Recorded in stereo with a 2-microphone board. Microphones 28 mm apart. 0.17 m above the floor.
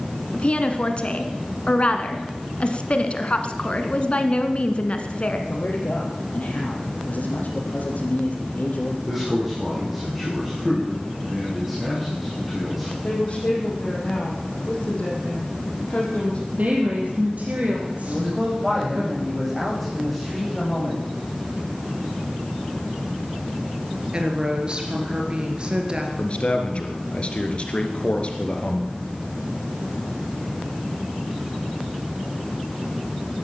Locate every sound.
0.3 s a woman speaking: 45° left (ahead or behind), 1.7 m
5.5 s a man speaking: 70° left (ahead or behind), 4 m
9.1 s a man speaking: 10° right (ahead or behind), 7.5 m
13.0 s a woman speaking: 40° left (ahead or behind), 7.5 m
16.5 s a woman speaking: 65° right (ahead or behind), 5 m
18.1 s a man speaking: centre (ahead or behind), 10 m
24.1 s a woman speaking: 35° right (ahead or behind), 3.5 m
26.2 s a man speaking: 40° left (ahead or behind), 2.5 m